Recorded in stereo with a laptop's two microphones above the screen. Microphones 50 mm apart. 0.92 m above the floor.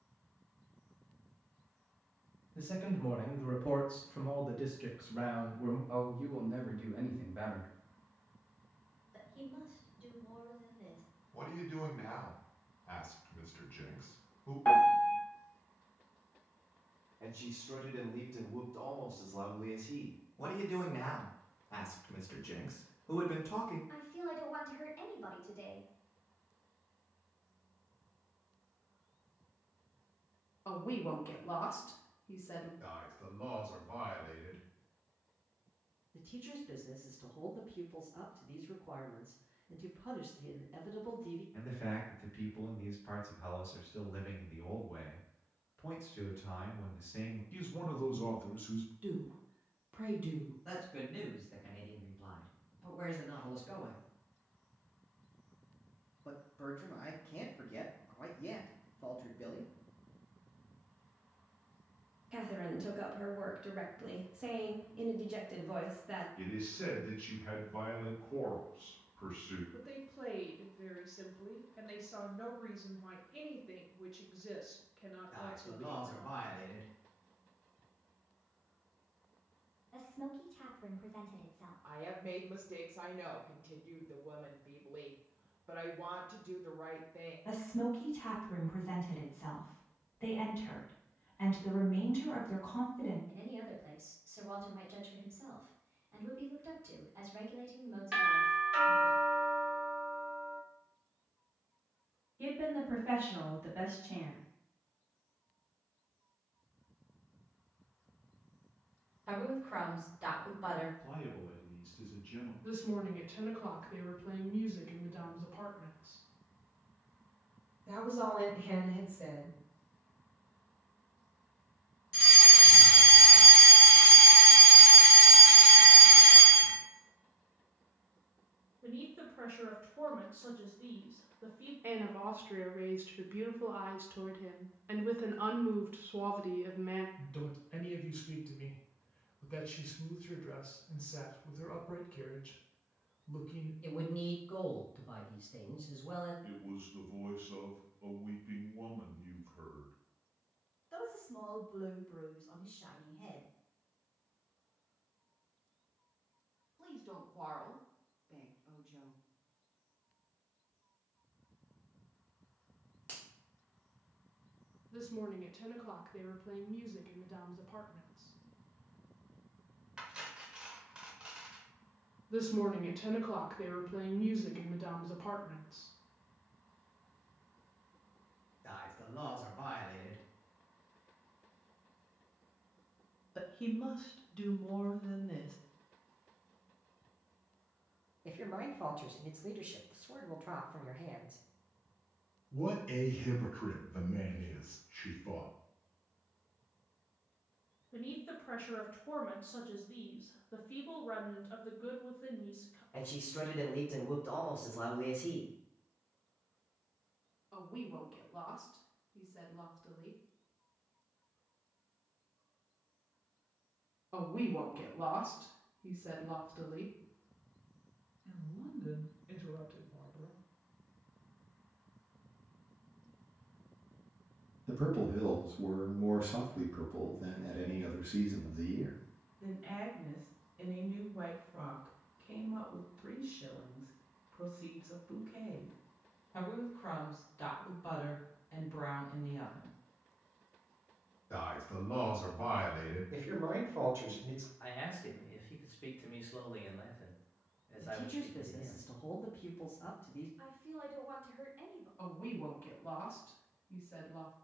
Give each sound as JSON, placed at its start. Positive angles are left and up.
{"t": 2.5, "sound": "a man speaking", "side_deg": 35, "distance_m": 1.1}
{"t": 5.9, "sound": "a man speaking", "side_deg": -25, "distance_m": 0.6}
{"t": 9.1, "sound": "a woman speaking", "side_deg": -20, "distance_m": 1.3}
{"t": 11.3, "sound": "a man speaking", "side_deg": 40, "distance_m": 1.1}
{"t": 14.7, "sound": "a piano", "side_deg": 30, "distance_m": 0.6}
{"t": 17.2, "sound": "a man speaking", "side_deg": -70, "distance_m": 0.7}
{"t": 20.4, "sound": "a man speaking", "side_deg": 65, "distance_m": 0.9}
{"t": 23.9, "sound": "a woman speaking", "side_deg": 60, "distance_m": 1.2}
{"t": 30.6, "sound": "a woman speaking", "side_deg": 55, "distance_m": 0.7}
{"t": 32.8, "sound": "a man speaking", "side_deg": -25, "distance_m": 1.2}
{"t": 36.1, "sound": "a man speaking", "side_deg": -45, "distance_m": 1.2}
{"t": 41.5, "sound": "a man speaking", "side_deg": 60, "distance_m": 1.3}
{"t": 47.5, "sound": "a man speaking", "side_deg": 35, "distance_m": 0.5}
{"t": 49.0, "sound": "a woman speaking", "side_deg": -35, "distance_m": 0.7}
{"t": 50.6, "sound": "a man speaking", "side_deg": -5, "distance_m": 0.9}
{"t": 56.2, "sound": "a man speaking", "side_deg": 40, "distance_m": 0.5}
{"t": 62.3, "sound": "a woman speaking", "side_deg": -15, "distance_m": 0.6}
{"t": 66.4, "sound": "a man speaking", "side_deg": 25, "distance_m": 0.7}
{"t": 69.7, "sound": "a woman speaking", "side_deg": 0, "distance_m": 0.5}
{"t": 75.3, "sound": "a man speaking", "side_deg": 40, "distance_m": 1.0}
{"t": 79.9, "sound": "a woman speaking", "side_deg": 15, "distance_m": 0.8}
{"t": 81.8, "sound": "a woman speaking", "side_deg": -40, "distance_m": 0.6}
{"t": 87.5, "sound": "a woman speaking", "side_deg": 50, "distance_m": 1.4}
{"t": 93.3, "sound": "a woman speaking", "side_deg": -60, "distance_m": 1.1}
{"t": 98.1, "sound": "a doorbell", "side_deg": -20, "distance_m": 1.6}
{"t": 102.4, "sound": "a woman speaking", "side_deg": -50, "distance_m": 1.2}
{"t": 109.3, "sound": "a woman speaking", "side_deg": -20, "distance_m": 1.2}
{"t": 111.0, "sound": "a man speaking", "side_deg": 20, "distance_m": 1.0}
{"t": 112.6, "sound": "a woman speaking", "side_deg": -45, "distance_m": 1.1}
{"t": 117.9, "sound": "a woman speaking", "side_deg": -35, "distance_m": 1.1}
{"t": 122.1, "sound": "a fire alarm", "side_deg": -20, "distance_m": 1.2}
{"t": 128.8, "sound": "a woman speaking", "side_deg": -55, "distance_m": 0.6}
{"t": 131.8, "sound": "a woman speaking", "side_deg": -45, "distance_m": 0.5}
{"t": 137.2, "sound": "a man speaking", "side_deg": 25, "distance_m": 1.1}
{"t": 143.8, "sound": "a man speaking", "side_deg": 25, "distance_m": 1.0}
{"t": 146.4, "sound": "a man speaking", "side_deg": -50, "distance_m": 0.7}
{"t": 150.9, "sound": "a woman speaking", "side_deg": 20, "distance_m": 0.9}
{"t": 156.8, "sound": "a woman speaking", "side_deg": -10, "distance_m": 0.8}
{"t": 163.1, "sound": "a finger snap", "side_deg": 40, "distance_m": 0.6}
{"t": 164.9, "sound": "a woman speaking", "side_deg": 5, "distance_m": 0.5}
{"t": 170.0, "sound": "cutlery clinking", "side_deg": -20, "distance_m": 0.5}
{"t": 172.3, "sound": "a woman speaking", "side_deg": 5, "distance_m": 0.7}
{"t": 178.6, "sound": "a man speaking", "side_deg": 40, "distance_m": 1.0}
{"t": 183.3, "sound": "a woman speaking", "side_deg": 15, "distance_m": 0.6}
{"t": 188.2, "sound": "a man speaking", "side_deg": -25, "distance_m": 0.6}
{"t": 192.5, "sound": "a man speaking", "side_deg": 35, "distance_m": 1.1}
{"t": 197.9, "sound": "a woman speaking", "side_deg": 35, "distance_m": 0.7}
{"t": 202.9, "sound": "a man speaking", "side_deg": 40, "distance_m": 1.2}
{"t": 207.5, "sound": "a woman speaking", "side_deg": 0, "distance_m": 0.9}
{"t": 214.1, "sound": "a woman speaking", "side_deg": -45, "distance_m": 0.7}
{"t": 218.2, "sound": "a woman speaking", "side_deg": -15, "distance_m": 1.4}
{"t": 224.7, "sound": "a man speaking", "side_deg": -50, "distance_m": 1.4}
{"t": 229.4, "sound": "a woman speaking", "side_deg": -10, "distance_m": 1.3}
{"t": 236.3, "sound": "a woman speaking", "side_deg": 60, "distance_m": 1.2}
{"t": 241.3, "sound": "a man speaking", "side_deg": 45, "distance_m": 1.3}
{"t": 243.1, "sound": "a man speaking", "side_deg": -55, "distance_m": 0.9}
{"t": 244.6, "sound": "a man speaking", "side_deg": 40, "distance_m": 0.8}
{"t": 247.8, "sound": "a man speaking", "side_deg": 45, "distance_m": 0.5}
{"t": 250.4, "sound": "a woman speaking", "side_deg": -40, "distance_m": 1.1}
{"t": 252.0, "sound": "a woman speaking", "side_deg": 45, "distance_m": 1.2}